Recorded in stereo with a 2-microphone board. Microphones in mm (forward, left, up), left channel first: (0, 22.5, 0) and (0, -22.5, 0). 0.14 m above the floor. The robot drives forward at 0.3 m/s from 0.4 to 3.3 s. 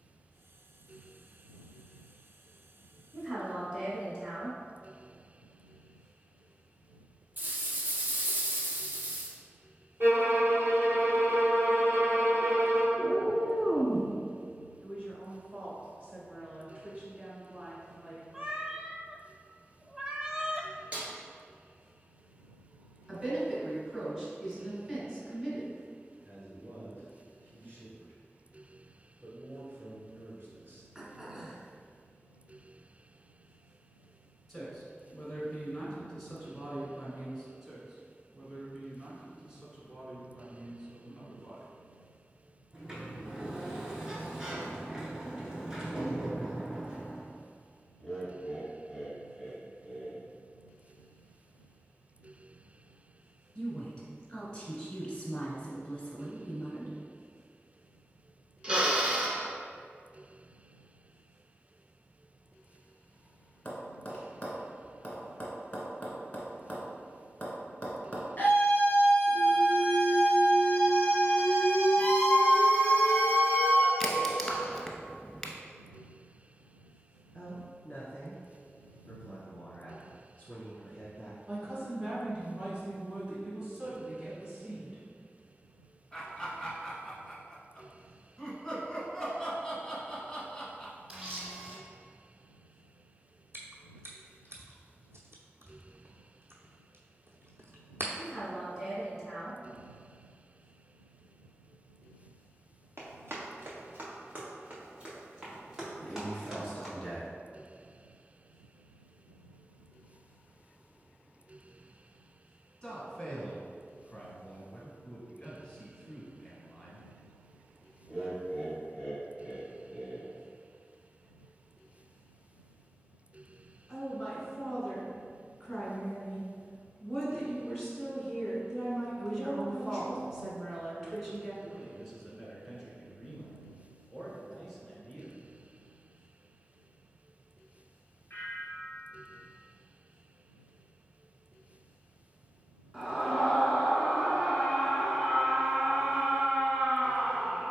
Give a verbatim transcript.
You've had a long day of it in town. Is an offense committed. As it was, he shivered, but more from nervousness. Text. Whether it be united to such a body by means of text. Whether it be united to such a body by means of another body. You wait. I'll teach you to smile so blissfully, he muttered. Oh, nothing, replied the water rat, swinging her head back. My cousin Barrington writes me word that you will certainly get received. You've had a long day in town. You fell stone dead. Stop failing, cried Glenwood, who had begun to see through the pantomime. Oh, my father, cried Mary. Would that you were still here, that I might... It was your own fault, said Marilla, twitching deftly. This is a better country than Greenland, or Iceland either.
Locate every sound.
3.1 s a woman speaking: 15° right (ahead or behind), 1.3 m
7.4 s a rattle: 40° right (ahead or behind), 1.1 m
10.0 s a violin: 65° right (ahead or behind), 1.0 m
13.0 s a cat meowing: 10° right (ahead or behind), 0.6 m
14.8 s a woman speaking: 30° right (ahead or behind), 1.5 m
18.3 s a cat meowing: 20° right (ahead or behind), 0.5 m
20.9 s a snare drum: 30° right (ahead or behind), 1.6 m
23.1 s a woman speaking: 20° right (ahead or behind), 1.7 m
26.2 s a man speaking: 45° right (ahead or behind), 1.6 m
30.9 s throat clearing: 10° right (ahead or behind), 0.6 m
34.5 s a man speaking: 10° left (ahead or behind), 1.5 m
37.6 s a man speaking: 15° right (ahead or behind), 1.2 m
42.7 s a sliding door: 15° right (ahead or behind), 0.8 m
48.0 s laughter: 15° right (ahead or behind), 1.6 m
53.5 s a woman speaking: 20° left (ahead or behind), 1.3 m
58.6 s a drill: 25° right (ahead or behind), 0.6 m
63.6 s tapping: 25° left (ahead or behind), 1.0 m
68.4 s a scream: 40° left (ahead or behind), 1.7 m
74.0 s a crack: 5° left (ahead or behind), 0.6 m
77.3 s a man speaking: 30° left (ahead or behind), 1.8 m
81.5 s a woman speaking: 15° right (ahead or behind), 1.5 m
86.1 s laughter: 15° left (ahead or behind), 1.2 m
91.1 s a camera shutter: 25° right (ahead or behind), 1.4 m
93.5 s chewing: 70° right (ahead or behind), 0.9 m
98.2 s a woman speaking: centre (ahead or behind), 1.6 m
103.0 s running footsteps: 60° right (ahead or behind), 1.7 m; by 107.0 s centre (ahead or behind), 2.5 m
106.0 s a man speaking: centre (ahead or behind), 1.9 m
112.8 s a man speaking: 15° left (ahead or behind), 1.1 m
118.1 s laughter: 15° right (ahead or behind), 1.3 m
123.9 s a woman speaking: 10° left (ahead or behind), 1.8 m
129.2 s a woman speaking: centre (ahead or behind), 1.3 m
131.6 s a man speaking: 5° left (ahead or behind), 1.4 m
138.3 s a bell: 50° left (ahead or behind), 0.9 m
142.9 s a scream: centre (ahead or behind), 1.2 m